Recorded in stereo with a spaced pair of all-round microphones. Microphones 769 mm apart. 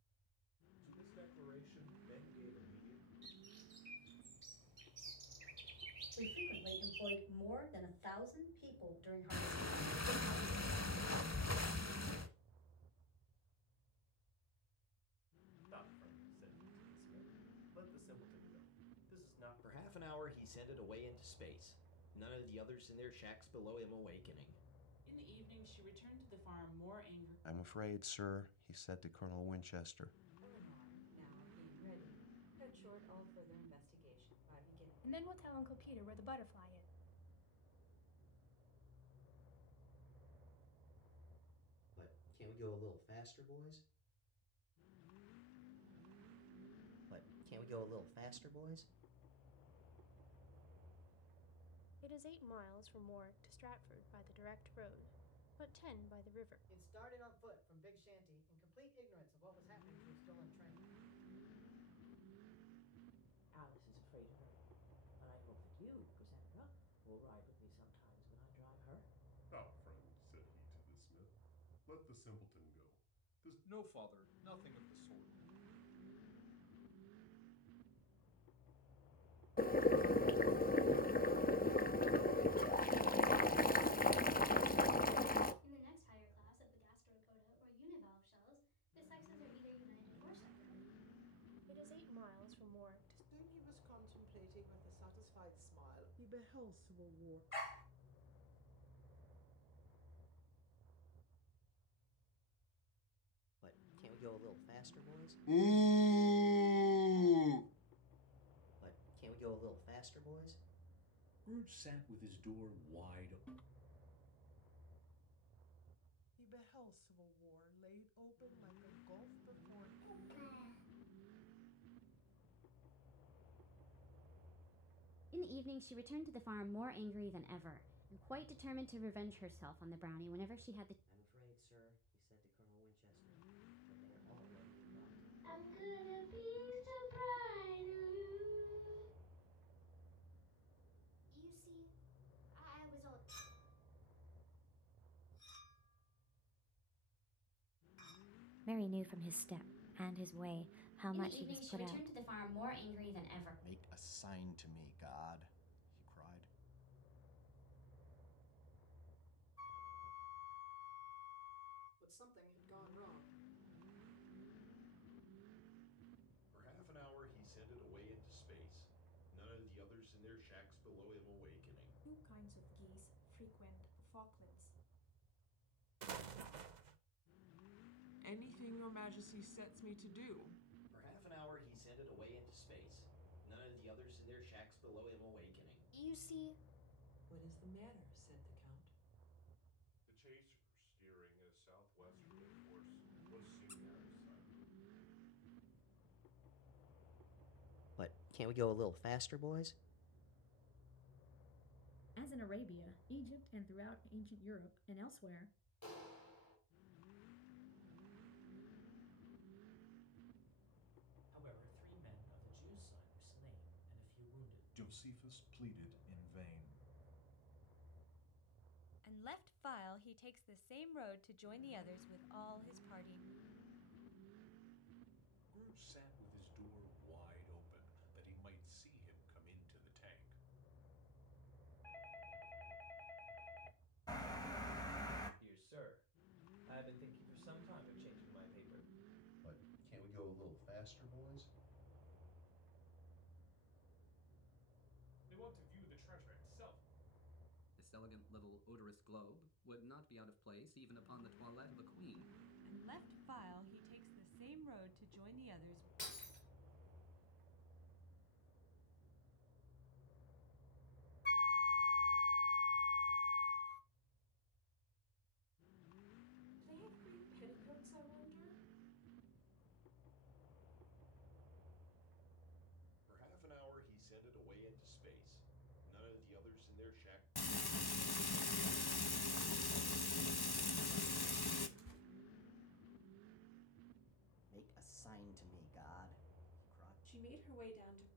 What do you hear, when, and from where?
0.8 s a man speaking: 45° left (ahead or behind), 1.8 m; by 3.0 s 60° left (ahead or behind), 2.0 m
3.2 s a bird: 50° right (ahead or behind), 1.0 m
6.2 s a woman speaking: 40° left (ahead or behind), 4 m
9.3 s breathing: 20° left (ahead or behind), 1.0 m
15.7 s a man speaking: 60° left (ahead or behind), 2.5 m
19.6 s a man speaking: 70° left (ahead or behind), 1.3 m
25.1 s a woman speaking: 60° left (ahead or behind), 3 m
27.4 s a man speaking: 45° left (ahead or behind), 0.6 m
30.4 s a woman speaking: 10° right (ahead or behind), 5 m
35.0 s a woman speaking: 50° left (ahead or behind), 1.1 m
42.0 s a man speaking: 15° left (ahead or behind), 4 m
47.1 s a man speaking: 60° right (ahead or behind), 1.3 m
52.0 s a woman speaking: 60° left (ahead or behind), 0.8 m
56.7 s a man speaking: 65° left (ahead or behind), 4.5 m
63.5 s a woman speaking: 70° left (ahead or behind), 1.3 m
69.5 s a man speaking: 15° left (ahead or behind), 2.5 m
73.7 s a man speaking: 45° left (ahead or behind), 1.4 m
79.6 s boiling: 15° left (ahead or behind), 0.5 m
85.6 s a woman speaking: 55° left (ahead or behind), 5 m
91.7 s a woman speaking: 55° right (ahead or behind), 1.4 m
93.3 s a woman speaking: 75° right (ahead or behind), 2 m
96.2 s a woman speaking: 15° right (ahead or behind), 0.7 m
97.5 s a dog barking: 45° left (ahead or behind), 2.5 m
103.6 s a man speaking: 80° left, 0.9 m
105.5 s a shout: 30° left (ahead or behind), 0.6 m
108.8 s a man speaking: 65° left (ahead or behind), 1.9 m
111.5 s a man speaking: 10° right (ahead or behind), 2 m
113.5 s a toilet flushing: centre (ahead or behind), 0.5 m
116.4 s a woman speaking: 35° left (ahead or behind), 1.2 m
120.0 s a child speaking: 15° left (ahead or behind), 4.5 m
125.3 s a woman speaking: 5° right (ahead or behind), 0.6 m
131.1 s a man speaking: 10° right (ahead or behind), 3.5 m
135.4 s singing: 60° left (ahead or behind), 5 m
141.3 s a woman speaking: 20° right (ahead or behind), 4 m
143.3 s a clink: 75° left (ahead or behind), 4 m
148.7 s a woman speaking: centre (ahead or behind), 0.5 m
151.1 s a woman speaking: 50° left (ahead or behind), 3.5 m
153.6 s a man speaking: 35° left (ahead or behind), 0.8 m
159.6 s a flute: 5° right (ahead or behind), 4.5 m
162.0 s a woman speaking: 80° right, 3 m
166.5 s a man speaking: 60° left (ahead or behind), 5 m
172.1 s a woman speaking: 25° left (ahead or behind), 1.7 m
176.0 s an explosion: 65° right (ahead or behind), 0.8 m
178.2 s a woman speaking: 25° left (ahead or behind), 1.0 m
180.9 s a man speaking: 50° left (ahead or behind), 4 m
185.9 s a woman speaking: 45° left (ahead or behind), 1.0 m
187.3 s a woman speaking: 70° left (ahead or behind), 3 m
190.1 s a man speaking: 60° left (ahead or behind), 3.5 m
193.7 s a squeak: 20° left (ahead or behind), 0.6 m
198.0 s a man speaking: 80° left, 0.7 m
202.2 s a woman speaking: 15° left (ahead or behind), 1.1 m
205.8 s a clap: 20° left (ahead or behind), 4 m
211.3 s a man speaking: 25° right (ahead or behind), 4 m
214.7 s a man speaking: 45° left (ahead or behind), 1.7 m
219.0 s a woman speaking: 45° left (ahead or behind), 0.6 m
225.5 s a man speaking: 85° right, 2 m
231.8 s a doorbell: 5° left (ahead or behind), 0.9 m
234.1 s a bird: 5° left (ahead or behind), 1.8 m
235.4 s a man speaking: 55° right (ahead or behind), 1.6 m
239.4 s a man speaking: 60° left (ahead or behind), 5 m
245.3 s a man speaking: 60° left (ahead or behind), 2.5 m
247.8 s a man speaking: 20° left (ahead or behind), 1.2 m
252.7 s a woman speaking: 30° right (ahead or behind), 0.7 m
256.0 s breaking glass: 65° left (ahead or behind), 3.5 m
261.2 s a flute: 15° left (ahead or behind), 0.8 m
266.6 s a woman speaking: 85° right, 3.5 m
273.1 s a man speaking: 80° right, 2.5 m
277.4 s frying: 30° left (ahead or behind), 1.0 m
281.8 s tearing paper: 50° left (ahead or behind), 2.5 m
284.5 s a man speaking: 5° left (ahead or behind), 1.7 m
287.1 s a woman speaking: 10° left (ahead or behind), 3.5 m